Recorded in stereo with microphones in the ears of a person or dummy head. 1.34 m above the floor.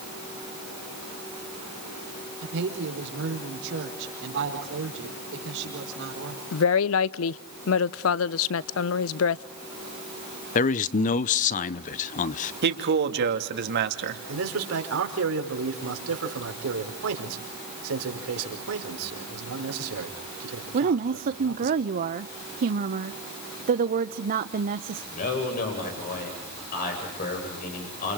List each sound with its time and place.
2.4 s a woman speaking: 65° right (ahead or behind), 4.5 m
6.5 s a woman speaking: 75° left (ahead or behind), 0.6 m
10.6 s a man speaking: 45° left (ahead or behind), 0.8 m
12.6 s a man speaking: 60° right (ahead or behind), 2 m
14.3 s a man speaking: 85° right, 4 m
20.7 s a woman speaking: 45° right (ahead or behind), 0.9 m
25.1 s a man speaking: 50° left (ahead or behind), 7.5 m